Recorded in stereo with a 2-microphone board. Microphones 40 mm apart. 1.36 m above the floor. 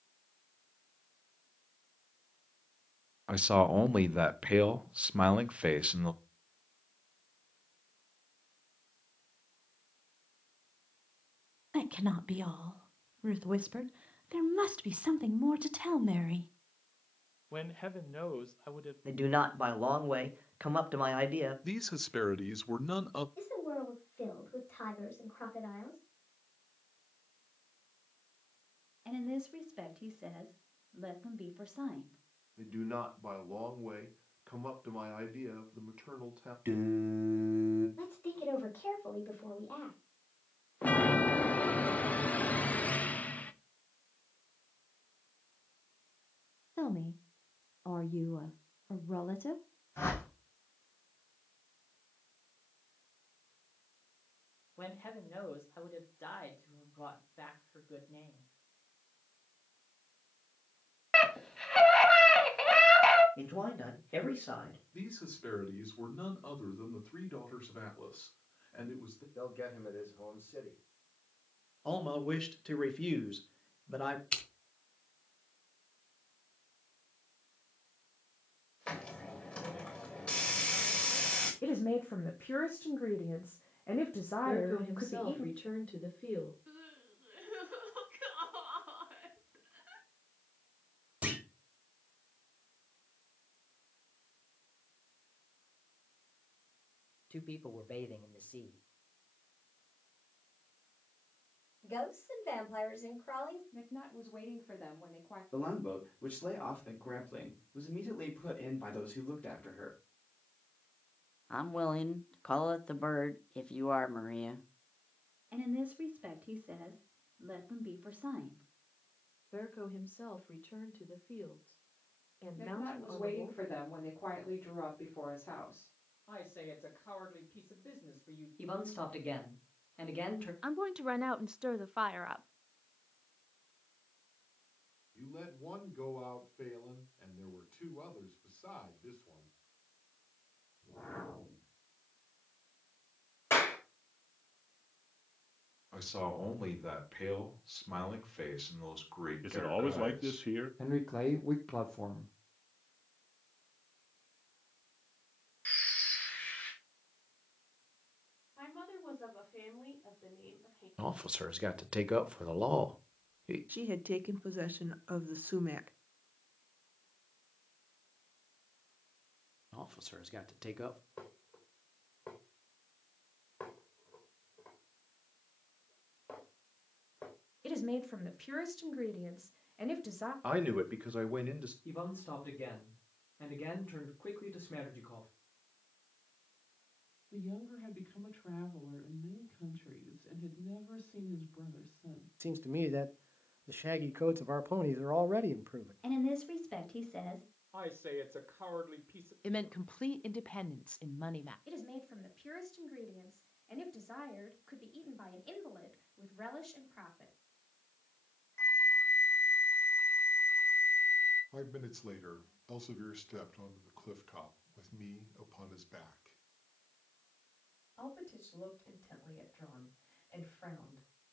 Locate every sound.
3.3 s a man speaking: 30° right (ahead or behind), 0.5 m
11.7 s a woman speaking: 30° right (ahead or behind), 0.8 m
17.5 s a man speaking: 20° left (ahead or behind), 0.9 m
19.1 s a man speaking: 40° right (ahead or behind), 1.0 m
21.6 s a man speaking: 10° left (ahead or behind), 0.6 m
23.4 s a woman speaking: 65° left (ahead or behind), 5.5 m
29.1 s a woman speaking: 20° right (ahead or behind), 2.5 m
32.6 s a man speaking: 25° right (ahead or behind), 1.7 m
36.6 s singing: 65° right (ahead or behind), 2.5 m
38.0 s a woman speaking: 60° left (ahead or behind), 5 m
40.8 s a chime: 40° left (ahead or behind), 0.6 m
46.8 s a woman speaking: 65° left (ahead or behind), 0.8 m
50.0 s a whoosh: 75° left (ahead or behind), 4.5 m
54.8 s a man speaking: 75° left (ahead or behind), 3 m
61.1 s a scream: 10° left (ahead or behind), 1.9 m
63.4 s a man speaking: 55° left (ahead or behind), 2.5 m
64.9 s a man speaking: 45° left (ahead or behind), 4 m
69.3 s a man speaking: 65° left (ahead or behind), 3 m
71.8 s a man speaking: 15° left (ahead or behind), 1.4 m
74.3 s scissors: 25° left (ahead or behind), 1.8 m
78.9 s a hiss: 30° left (ahead or behind), 3 m
81.6 s a woman speaking: 65° left (ahead or behind), 1.4 m
84.5 s a woman speaking: 30° left (ahead or behind), 5.5 m
86.7 s crying: 35° right (ahead or behind), 3 m
91.2 s a clunk: 35° right (ahead or behind), 3.5 m
97.3 s a man speaking: 40° left (ahead or behind), 1.4 m
101.8 s a woman speaking: 75° left (ahead or behind), 5.5 m
103.7 s a woman speaking: 30° left (ahead or behind), 2 m
105.5 s a man speaking: 40° left (ahead or behind), 3 m
111.5 s a man speaking: 25° left (ahead or behind), 0.9 m
115.5 s a woman speaking: 30° right (ahead or behind), 3 m
119.5 s a woman speaking: 45° left (ahead or behind), 1.9 m
122.6 s a woman speaking: 75° left (ahead or behind), 3.5 m
126.3 s a woman speaking: 70° left (ahead or behind), 3.5 m
128.6 s a man speaking: 40° left (ahead or behind), 3 m
130.6 s a woman speaking: 20° right (ahead or behind), 0.5 m
135.2 s a man speaking: 35° left (ahead or behind), 3 m
140.8 s a whoosh: 50° left (ahead or behind), 5 m
143.5 s a clap: 75° left (ahead or behind), 6.5 m
145.9 s a man speaking: centre (ahead or behind), 3 m
149.4 s a man speaking: 15° right (ahead or behind), 0.8 m
150.8 s a man speaking: 15° left (ahead or behind), 1.2 m
155.7 s a bird: 40° left (ahead or behind), 4.5 m
158.6 s a woman speaking: 40° left (ahead or behind), 4.5 m
161.0 s a man speaking: 30° right (ahead or behind), 1.0 m
163.7 s a woman speaking: 45° right (ahead or behind), 0.7 m
169.7 s a man speaking: 15° right (ahead or behind), 0.9 m
171.2 s dishes clattering: 35° left (ahead or behind), 4 m
177.6 s a woman speaking: centre (ahead or behind), 2 m
180.4 s a man speaking: 30° right (ahead or behind), 1.6 m
181.8 s a man speaking: 65° left (ahead or behind), 3 m
187.3 s a woman speaking: 40° left (ahead or behind), 3 m
192.4 s a man speaking: 75° right (ahead or behind), 0.7 m
196.0 s a woman speaking: 20° left (ahead or behind), 2.5 m
197.7 s a woman speaking: 70° right (ahead or behind), 1.6 m
199.4 s a woman speaking: 30° left (ahead or behind), 0.5 m
201.7 s a woman speaking: 10° left (ahead or behind), 3 m
208.6 s a flute: 65° left (ahead or behind), 1.0 m
211.5 s a man speaking: 5° left (ahead or behind), 1.7 m
218.0 s a woman speaking: 65° left (ahead or behind), 7.5 m